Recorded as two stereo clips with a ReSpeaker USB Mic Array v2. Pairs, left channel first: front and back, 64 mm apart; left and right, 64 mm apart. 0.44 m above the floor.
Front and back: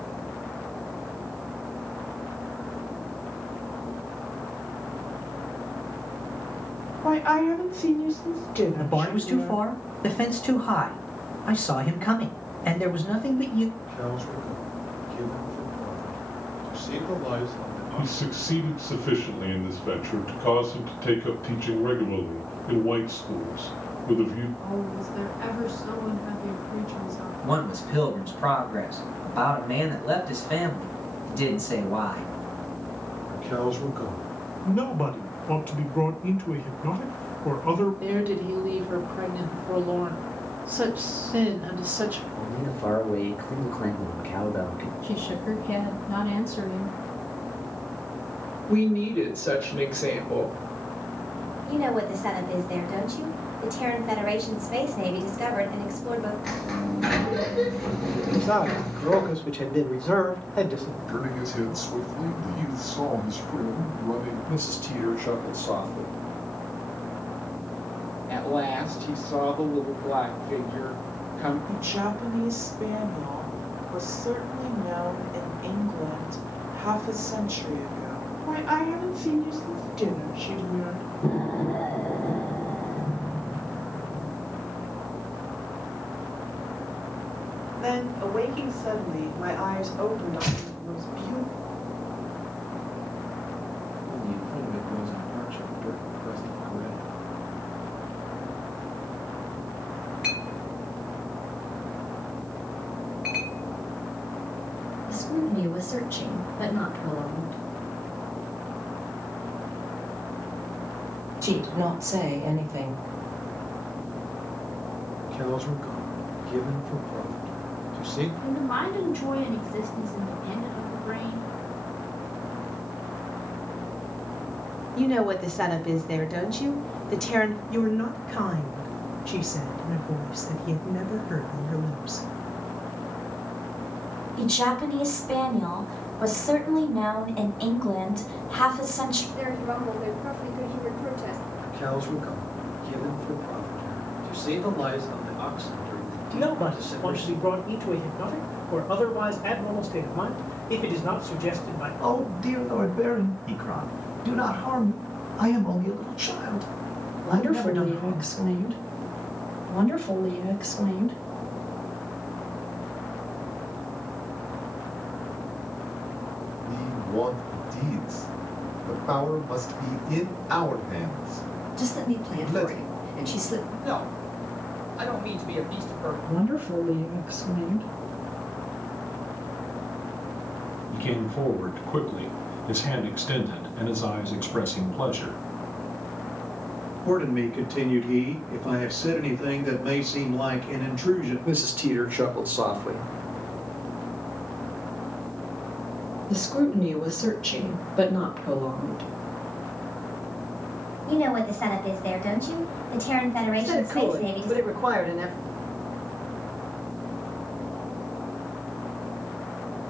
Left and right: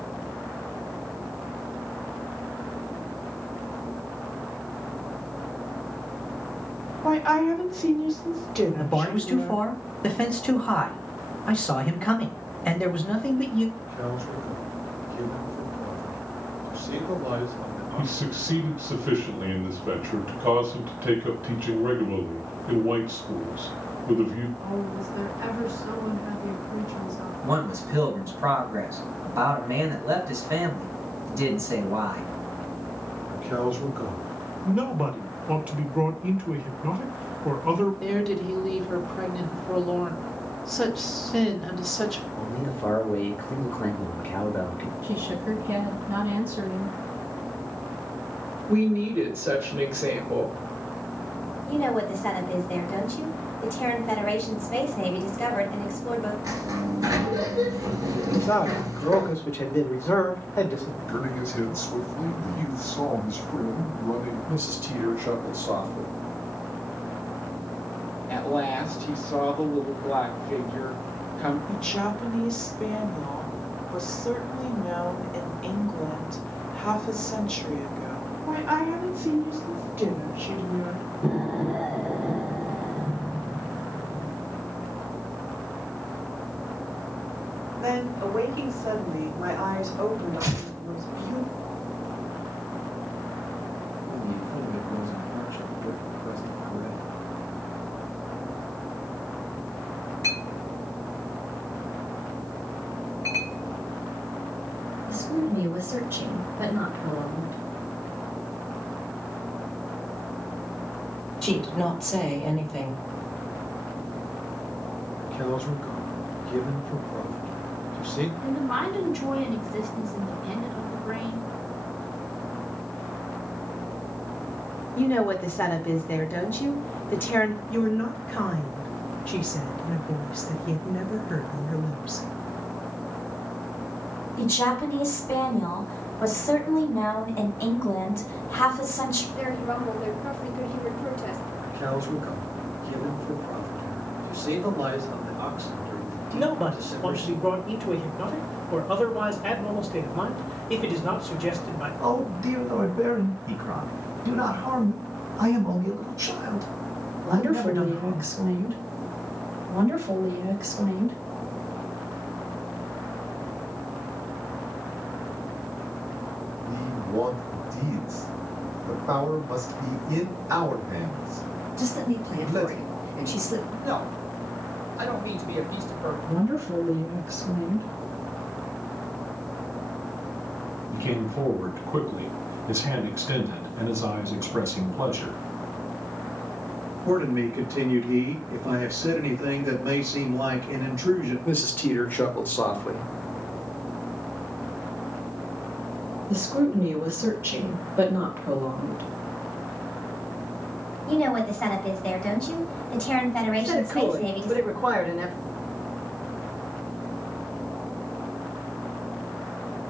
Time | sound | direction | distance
7.0 | a woman speaking | 10° left | 1.2 m
8.8 | a man speaking | 35° left | 0.9 m
13.8 | a man speaking | 80° right | 1.5 m
18.0 | a man speaking | 55° right | 1.8 m
24.6 | a woman speaking | 85° right | 1.8 m
27.4 | a man speaking | 70° right | 2.5 m
33.3 | a man speaking | 90° right | 1.5 m
34.6 | a man speaking | 45° right | 0.9 m
38.0 | a woman speaking | 175° left | 0.9 m
42.4 | a man speaking | 40° left | 1.3 m
45.0 | a woman speaking | 45° right | 2 m
48.7 | a woman speaking | 55° right | 1.6 m
51.7 | a woman speaking | 115° left | 1.3 m
56.4 | a sliding door | 85° right | 1.1 m
58.3 | a man speaking | 65° left | 1.0 m
61.1 | a man speaking | 95° left | 1.5 m
64.5 | a man speaking | 50° right | 1.7 m
68.3 | a woman speaking | 40° left | 1.4 m
71.7 | a woman speaking | 160° left | 1.0 m
78.5 | a woman speaking | 105° right | 1.3 m
81.2 | an explosion | 30° right | 0.7 m
87.8 | a woman speaking | 95° right | 2 m
90.4 | tearing paper | 85° right | 2.5 m
94.1 | a man speaking | 105° right | 2 m
100.2 | a clink | 100° right | 2.5 m
105.1 | a woman speaking | 50° right | 2.5 m
111.4 | a woman speaking | 165° left | 1.1 m
115.2 | a man speaking | 125° left | 0.7 m
118.4 | a woman speaking | 10° right | 1.1 m
125.0 | a woman speaking | 75° left | 0.8 m
127.7 | a woman speaking | 55° left | 0.7 m
134.4 | a woman speaking | 70° left | 1.3 m
139.4 | a woman speaking | 140° left | 1.0 m
141.6 | a man speaking | 60° right | 2.5 m
146.3 | a man speaking | 10° right | 1.4 m
152.0 | a man speaking | 100° right | 2.5 m
157.2 | a woman speaking | 65° right | 1.1 m
159.7 | a woman speaking | 70° right | 1.7 m
166.6 | a man speaking | 85° right | 2.5 m
171.7 | a woman speaking | 90° right | 1.8 m
173.7 | a man speaking | 110° right | 1.6 m
176.3 | a woman speaking | 115° right | 1.8 m
180.9 | a man speaking | 60° right | 2.5 m
187.1 | a man speaking | 80° right | 1.8 m
191.4 | a man speaking | 135° left | 0.9 m
196.3 | a woman speaking | 75° right | 1.5 m
201.1 | a woman speaking | 25° left | 1.5 m
203.6 | a man speaking | 140° right | 1.2 m